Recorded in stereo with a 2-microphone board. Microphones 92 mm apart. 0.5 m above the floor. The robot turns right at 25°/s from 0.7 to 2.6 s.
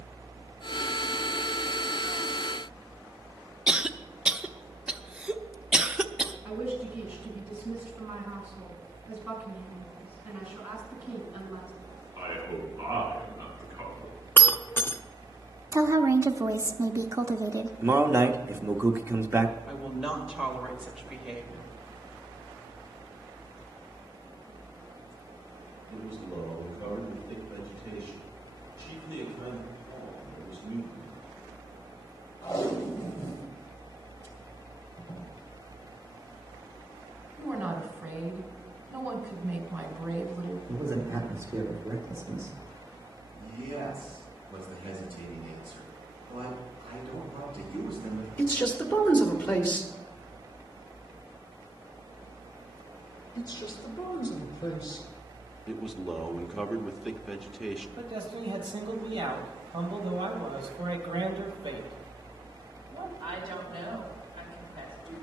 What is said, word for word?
I wish the geese to be dismissed from my household as Buckingham was, and I shall ask the king unless... I hope I am not the cause. Tell how range of voice may be cultivated. Tomorrow night, if Mokuki comes back... I will not tolerate such behavior. It was long, covered with thick vegetation, chiefly a kind of palm that was new. You are not afraid. No one could make my brave little... It was an atmosphere of recklessness. Yes, was the hesitating answer. But I don't want to use them. It's just the bones of a place. It's just the bones of a place. It was low and covered with thick vegetation. But destiny had singled me out, humble though I was, for a grander fate. Well, I don't know.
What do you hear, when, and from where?
3.7 s a cough: 10° right (ahead or behind), 0.7 m
6.5 s a woman speaking: 20° right (ahead or behind), 5.5 m
12.2 s a man speaking: 35° right (ahead or behind), 4.5 m
14.4 s breaking glass: 20° left (ahead or behind), 0.5 m
15.7 s a woman speaking: 35° right (ahead or behind), 0.8 m
17.8 s a man speaking: 30° right (ahead or behind), 0.7 m
19.7 s a woman speaking: 5° right (ahead or behind), 1.7 m
25.9 s a man speaking: 35° right (ahead or behind), 7 m
32.4 s tape being pulled: 30° left (ahead or behind), 2.0 m
37.4 s a woman speaking: 25° right (ahead or behind), 2 m
40.7 s a man speaking: 30° right (ahead or behind), 1.3 m
43.3 s a man speaking: 75° right (ahead or behind), 6 m
48.4 s a man speaking: 15° left (ahead or behind), 1.4 m
53.4 s a man speaking: 45° left (ahead or behind), 2.0 m
55.7 s a man speaking: centre (ahead or behind), 1.0 m
58.0 s a man speaking: 70° right (ahead or behind), 2 m
63.2 s a woman speaking: 70° right (ahead or behind), 3.5 m